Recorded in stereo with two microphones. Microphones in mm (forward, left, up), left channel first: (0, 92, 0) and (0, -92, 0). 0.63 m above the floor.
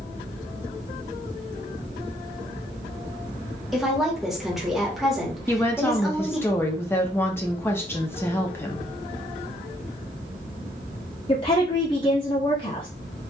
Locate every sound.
3.7 s a woman speaking: centre (ahead or behind), 1.1 m
5.5 s a woman speaking: 10° left (ahead or behind), 0.5 m
11.3 s a woman speaking: 25° left (ahead or behind), 0.8 m